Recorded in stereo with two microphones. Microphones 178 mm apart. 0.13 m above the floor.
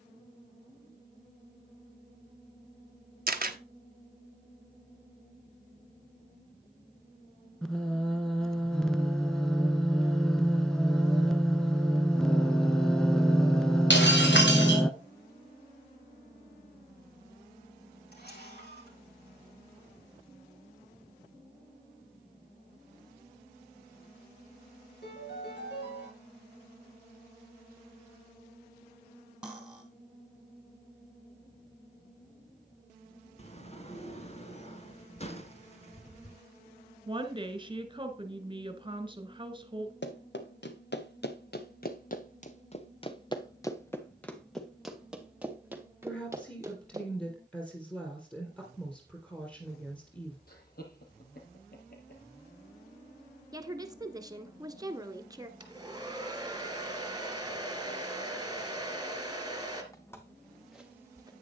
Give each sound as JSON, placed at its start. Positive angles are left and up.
{"t": 3.3, "sound": "a camera shutter", "side_deg": -55, "distance_m": 0.9}
{"t": 7.6, "sound": "singing", "side_deg": 5, "distance_m": 0.8}
{"t": 13.9, "sound": "breaking glass", "side_deg": 85, "distance_m": 2.5}
{"t": 18.1, "sound": "a camera shutter", "side_deg": 60, "distance_m": 7.5}
{"t": 25.0, "sound": "a piano", "side_deg": 70, "distance_m": 5.0}
{"t": 29.4, "sound": "cutlery clinking", "side_deg": -5, "distance_m": 3.0}
{"t": 33.4, "sound": "a sliding door", "side_deg": 35, "distance_m": 1.6}
{"t": 37.1, "sound": "a woman speaking", "side_deg": -25, "distance_m": 1.6}
{"t": 40.0, "sound": "running footsteps", "side_deg": 85, "distance_m": 2.0}
{"t": 46.0, "sound": "a woman speaking", "side_deg": 5, "distance_m": 3.0}
{"t": 50.5, "sound": "laughter", "side_deg": 55, "distance_m": 3.5}
{"t": 53.5, "sound": "a woman speaking", "side_deg": -20, "distance_m": 1.4}
{"t": 55.6, "sound": "a hair dryer", "side_deg": -20, "distance_m": 2.0}
{"t": 59.9, "sound": "footsteps", "side_deg": 15, "distance_m": 2.5}